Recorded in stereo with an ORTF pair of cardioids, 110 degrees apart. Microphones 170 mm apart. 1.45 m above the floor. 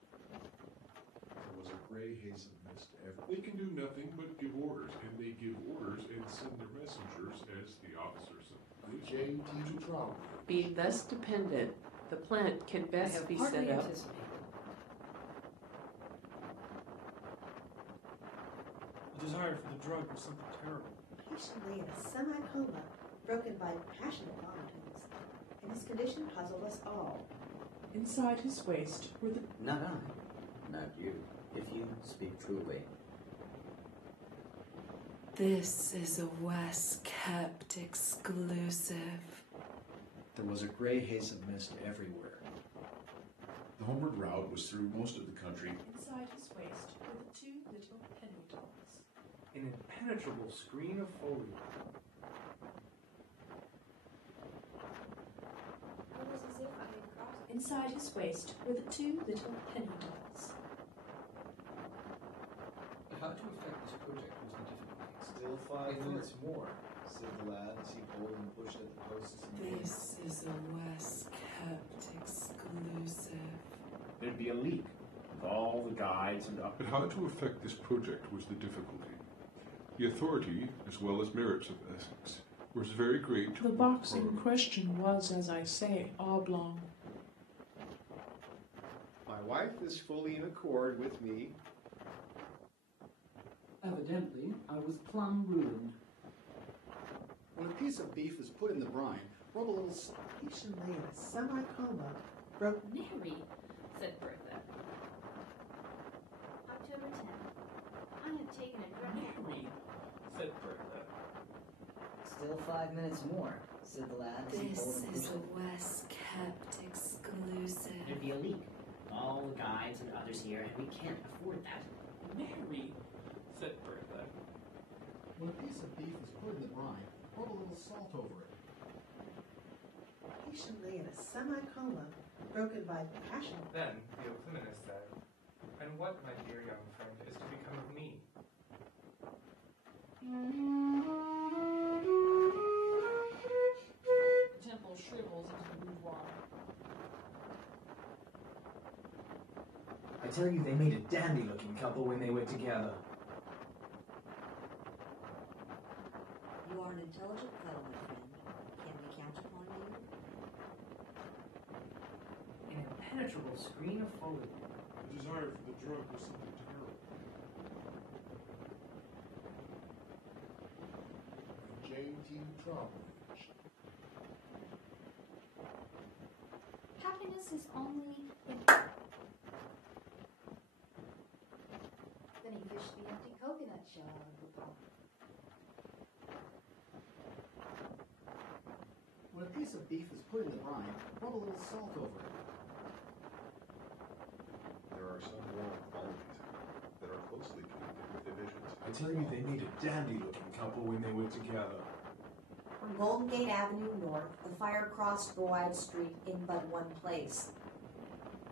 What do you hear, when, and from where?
1.4 s a man speaking: 5° right, 1.8 m; by 3.2 s 35° left, 0.5 m
3.3 s a man speaking: 50° right, 0.9 m
8.8 s a man speaking: 30° left, 1.1 m
10.5 s a woman speaking: 60° right, 0.6 m
13.0 s a man speaking: 60° left, 0.7 m
19.1 s a man speaking: 35° left, 0.7 m
21.1 s a woman speaking: 45° left, 1.0 m
27.9 s a woman speaking: 40° right, 0.6 m
29.6 s a man speaking: 20° left, 0.7 m
35.4 s a woman speaking: straight ahead, 0.6 m
40.4 s a man speaking: 40° left, 0.7 m
43.8 s a man speaking: 70° right, 1.1 m
45.9 s a woman speaking: 10° right, 1.2 m
49.5 s a man speaking: 60° right, 0.7 m
56.1 s a woman speaking: 65° right, 1.0 m
57.5 s a woman speaking: 40° left, 1.2 m
63.1 s a man speaking: 25° left, 1.6 m
65.2 s a man speaking: 20° right, 1.4 m
69.6 s a woman speaking: 35° left, 1.5 m
74.2 s a man speaking: 15° left, 1.1 m
76.8 s a man speaking: 15° right, 0.5 m
83.6 s a woman speaking: 60° left, 0.6 m
89.3 s a man speaking: 45° right, 0.6 m
93.8 s a man speaking: 20° left, 1.7 m
97.6 s a man speaking: 60° right, 0.7 m
100.2 s a woman speaking: 10° right, 0.6 m
102.8 s a woman speaking: 60° left, 1.0 m
106.7 s a woman speaking: 30° left, 0.9 m
109.0 s a woman speaking: 25° right, 1.5 m
112.2 s a man speaking: straight ahead, 1.5 m
114.5 s a woman speaking: 65° right, 0.9 m
118.1 s a man speaking: 60° left, 1.3 m
122.2 s a woman speaking: 35° right, 0.8 m
125.4 s a man speaking: 45° left, 1.9 m
130.3 s a woman speaking: 20° right, 1.6 m
133.7 s a man speaking: 50° left, 1.5 m
140.2 s a flute: 35° right, 1.3 m
144.5 s a woman speaking: 30° right, 1.5 m
150.2 s a man speaking: 10° left, 1.0 m
156.6 s a woman speaking: 30° left, 1.1 m
162.7 s a man speaking: 25° left, 1.5 m
165.0 s a man speaking: 50° left, 0.8 m
171.6 s a man speaking: 55° left, 1.2 m
177.0 s a woman speaking: 30° left, 0.7 m
178.7 s a clap: 5° left, 1.4 m
182.4 s a woman speaking: 45° left, 1.1 m
189.3 s a man speaking: 15° left, 1.7 m
194.9 s a man speaking: 5° right, 1.4 m
198.8 s a man speaking: 20° right, 1.7 m
202.8 s a woman speaking: 20° right, 0.8 m